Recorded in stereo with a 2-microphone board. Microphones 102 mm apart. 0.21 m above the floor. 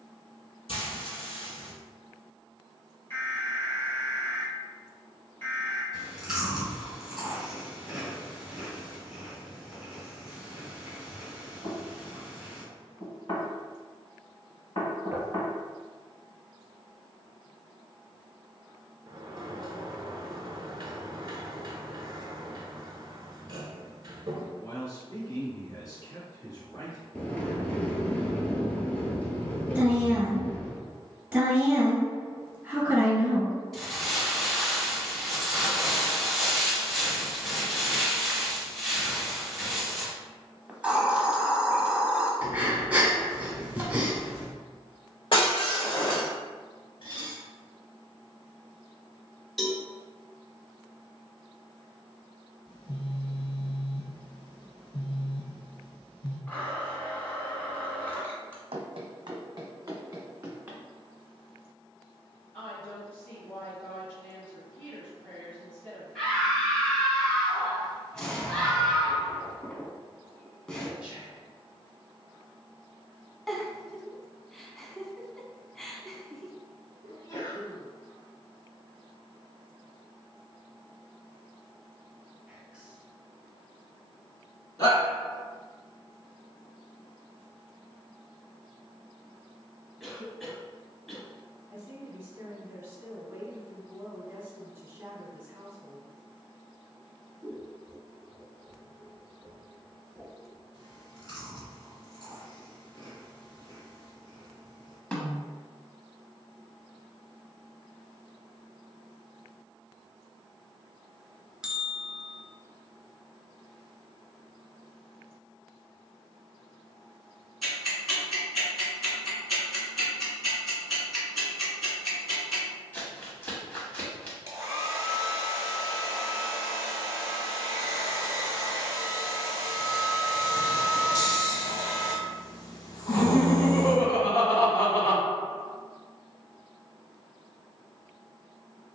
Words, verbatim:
While speaking, he has kept his right hand. Diane. Diane. How could I know? I don't see why God should answer Peter's prayers instead of... Check. X. Ah! I seem to be standing there still, waiting for the blow destined to shatter this household.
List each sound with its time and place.
0.7 s frying: 65° left (ahead or behind), 1.0 m
3.1 s an alarm: 25° left (ahead or behind), 2.0 m
5.9 s chewing: 5° right (ahead or behind), 1.5 m
11.6 s knocking: 45° left (ahead or behind), 1.0 m
15.1 s knocking: 25° right (ahead or behind), 1.4 m
19.1 s a sliding door: 45° right (ahead or behind), 0.5 m
24.6 s a man speaking: 40° left (ahead or behind), 1.5 m
27.1 s a sliding door: 15° left (ahead or behind), 0.7 m
29.8 s a woman speaking: 15° right (ahead or behind), 1.9 m
33.7 s crumpling: centre (ahead or behind), 1.6 m
40.7 s a hiss: 10° right (ahead or behind), 0.7 m
42.4 s breathing: 15° right (ahead or behind), 0.8 m
45.3 s breaking glass: 55° left (ahead or behind), 1.5 m
47.0 s dishes clattering: 50° left (ahead or behind), 1.9 m
49.6 s a cowbell: centre (ahead or behind), 0.7 m
52.7 s a phone buzzing: 60° left (ahead or behind), 1.5 m
56.5 s a blender: 20° left (ahead or behind), 1.1 m
58.7 s running footsteps: 70° right (ahead or behind), 0.6 m; by 60.8 s 20° right (ahead or behind), 1.4 m
62.5 s a woman speaking: 20° left (ahead or behind), 1.4 m
66.2 s a scream: 5° left (ahead or behind), 1.6 m
68.1 s an explosion: 5° left (ahead or behind), 0.7 m
71.0 s whispering: 15° right (ahead or behind), 1.6 m
73.5 s a giggle: 5° left (ahead or behind), 0.6 m
77.0 s a sneeze: 35° left (ahead or behind), 1.8 m
82.5 s whispering: 10° right (ahead or behind), 1.4 m
84.8 s a shout: 40° left (ahead or behind), 1.7 m
90.0 s a cough: centre (ahead or behind), 1.0 m
91.7 s a woman speaking: 20° right (ahead or behind), 1.3 m
97.4 s scissors: centre (ahead or behind), 0.5 m
100.7 s chewing: 45° left (ahead or behind), 1.4 m
105.1 s a snare drum: 10° left (ahead or behind), 0.7 m
111.6 s a bell: 10° right (ahead or behind), 0.6 m
117.6 s ticking: centre (ahead or behind), 1.6 m
122.9 s crumpling: 15° left (ahead or behind), 1.1 m
124.5 s a hair dryer: 30° right (ahead or behind), 0.8 m
131.2 s snoring: 40° left (ahead or behind), 0.6 m
133.1 s laughter: 25° left (ahead or behind), 1.2 m